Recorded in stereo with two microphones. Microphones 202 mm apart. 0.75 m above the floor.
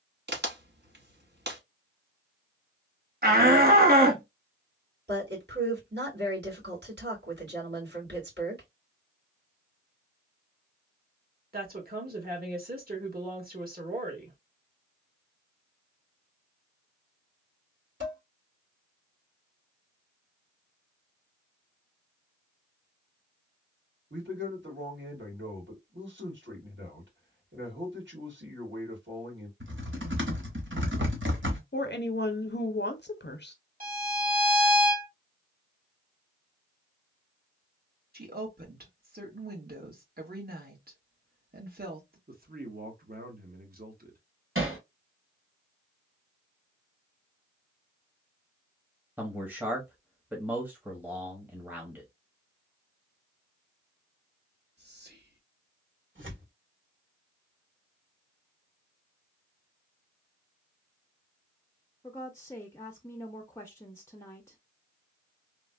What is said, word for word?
But it proved not very difficult to talk with a gentleman from Pittsburgh. That's what comes of having a sister who belongs to a sorority. We've begun at the wrong end, I know, but we'll soon straighten it out, and I hope that you will see your way to falling in. Or anyone who wants a purse. She opened certain windows every night and felt... The three walked round him and exulted. Some were sharp, but most were long and rounded. See. For God's sake, ask me no more questions tonight.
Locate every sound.
0.3 s a crack: 60° right (ahead or behind), 1.1 m
3.2 s a shout: 50° right (ahead or behind), 1.0 m
5.1 s a woman speaking: 55° right (ahead or behind), 2 m
11.5 s a woman speaking: 45° right (ahead or behind), 1.5 m
18.0 s dishes clattering: 65° right (ahead or behind), 2.0 m
24.1 s a man speaking: 65° right (ahead or behind), 1.8 m
29.6 s typing on a keyboard: 70° right (ahead or behind), 1.1 m
31.7 s a woman speaking: 60° left (ahead or behind), 0.7 m
33.8 s a violin: 45° right (ahead or behind), 1.8 m
38.1 s a woman speaking: 50° right (ahead or behind), 1.3 m
42.3 s a man speaking: 45° right (ahead or behind), 0.9 m
44.5 s hammering: 80° right, 1.7 m
49.2 s a man speaking: 10° right (ahead or behind), 0.8 m
54.8 s whispering: 55° right (ahead or behind), 1.3 m
56.1 s tearing paper: 75° right (ahead or behind), 1.6 m
62.0 s a woman speaking: 15° left (ahead or behind), 0.6 m